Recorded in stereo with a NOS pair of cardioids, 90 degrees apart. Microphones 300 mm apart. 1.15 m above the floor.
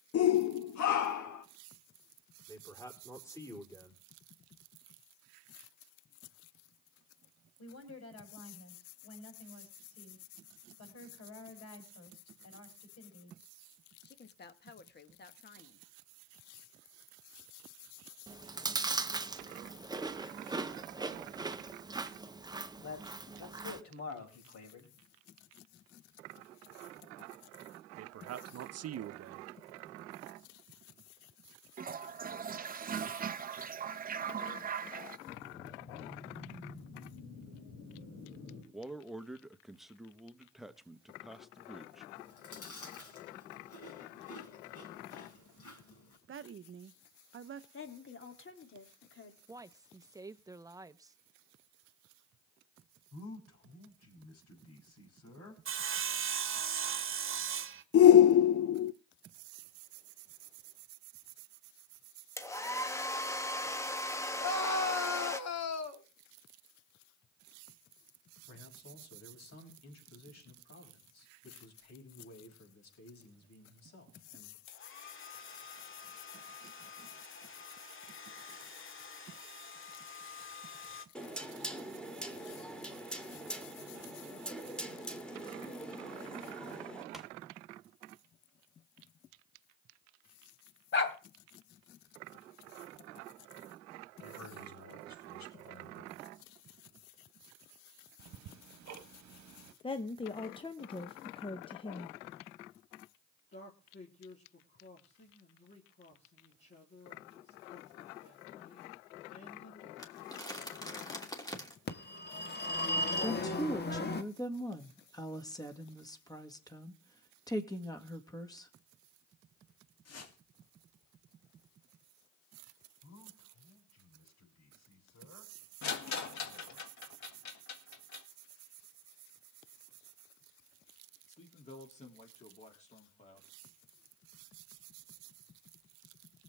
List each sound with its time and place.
0.1 s a shout: 50° left, 0.7 m; by 1.4 s 75° left, 2 m
2.5 s a man speaking: 10° left, 4 m
7.6 s a woman speaking: 55° left, 6.5 m
14.0 s a woman speaking: 35° left, 1.5 m
18.3 s chewing: 15° right, 0.8 m
22.8 s a man speaking: 65° left, 6.5 m
28.0 s a man speaking: 55° right, 0.8 m
31.8 s a toilet flushing: 30° right, 0.6 m
35.3 s a whoosh: 65° left, 7 m
38.7 s a man speaking: straight ahead, 1.2 m
42.1 s chewing: 50° left, 6 m
46.3 s a woman speaking: 45° right, 0.9 m
47.7 s a woman speaking: 45° left, 3 m
49.5 s a woman speaking: 10° right, 0.8 m
53.1 s a man speaking: 55° left, 6.5 m
55.6 s sawing: 45° right, 1.2 m
57.9 s a shout: 50° left, 0.6 m
62.4 s a hair dryer: 10° left, 1.0 m
64.4 s a scream: 60° left, 2 m
68.5 s a man speaking: 60° left, 6 m
74.7 s a hair dryer: 45° left, 1.7 m
81.2 s knocking: 5° left, 2.5 m
87.1 s a pop: straight ahead, 2 m
90.9 s a dog barking: 40° left, 2.5 m
94.2 s a man speaking: 65° left, 6.5 m
98.2 s ticking: 65° right, 1.2 m
99.8 s a woman speaking: 15° left, 0.8 m
103.5 s a man speaking: 40° left, 3.5 m
110.0 s crumpling: 10° left, 2.5 m
111.9 s a phone ringing: 35° left, 1.5 m
113.2 s a woman speaking: 15° left, 2.0 m
120.0 s a whoosh: 55° left, 2.5 m
123.0 s a man speaking: 60° left, 7 m
125.8 s a rattle: 65° left, 1.9 m
131.3 s a man speaking: 20° left, 2.5 m